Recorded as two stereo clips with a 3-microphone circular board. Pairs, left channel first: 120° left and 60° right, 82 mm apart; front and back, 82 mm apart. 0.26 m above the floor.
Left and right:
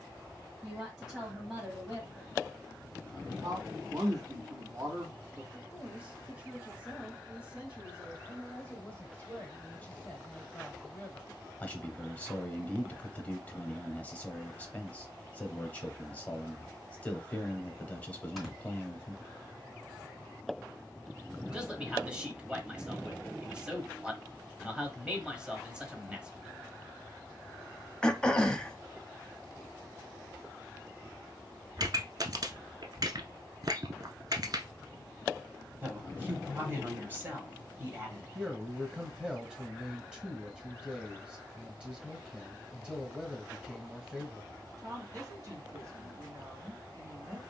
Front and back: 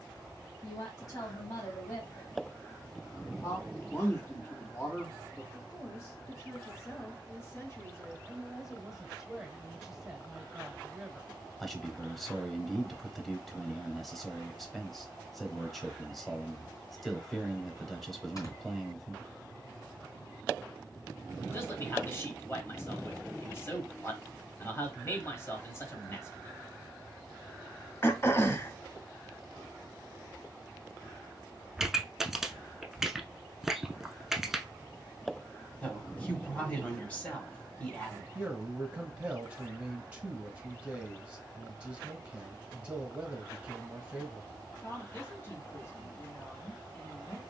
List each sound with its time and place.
0.6 s a woman speaking: 20° left, 1.5 m
3.4 s a man speaking: 50° right, 1.7 m
5.5 s a woman speaking: 5° left, 1.7 m
8.3 s a woman speaking: 105° left, 1.1 m
11.6 s a man speaking: 85° left, 0.9 m
18.4 s snoring: 30° left, 2.5 m
21.5 s a man speaking: 5° left, 1.2 m
28.0 s throat clearing: 45° left, 0.6 m
31.8 s a pop: 95° right, 0.5 m
35.8 s a woman speaking: 50° right, 1.5 m
38.4 s a man speaking: 130° right, 1.2 m
44.8 s a woman speaking: 40° right, 1.6 m